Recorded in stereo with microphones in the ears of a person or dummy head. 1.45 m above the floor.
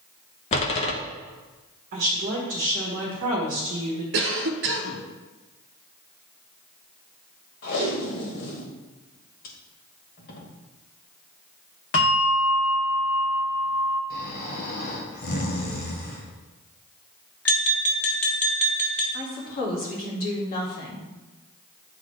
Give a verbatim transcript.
I should like to show my prowess to you. I suppose we can do nothing.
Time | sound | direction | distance
0.5 | a door slam | 35° left (ahead or behind) | 0.8 m
1.9 | a woman speaking | 50° right (ahead or behind) | 1.4 m
4.1 | a cough | 65° right (ahead or behind) | 0.8 m
7.6 | tape being pulled | 55° left (ahead or behind) | 1.8 m
11.9 | a bell | 30° left (ahead or behind) | 1.1 m
14.1 | snoring | 50° left (ahead or behind) | 1.0 m
17.4 | tapping | 10° left (ahead or behind) | 1.4 m
19.1 | a woman speaking | 45° left (ahead or behind) | 2.0 m